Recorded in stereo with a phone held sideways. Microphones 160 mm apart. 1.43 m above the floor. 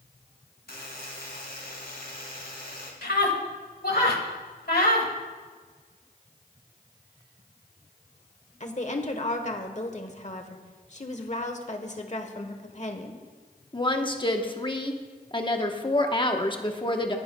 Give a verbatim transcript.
As they entered Argyle buildings, however, she was roused by this address from her companion. One stood three, another four hours before the door.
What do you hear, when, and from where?
0.7 s a buzzer: 85° left, 2 m
3.0 s a scream: 80° left, 2 m
8.6 s a woman speaking: 45° left (ahead or behind), 1.1 m
13.7 s a woman speaking: 30° left (ahead or behind), 1.0 m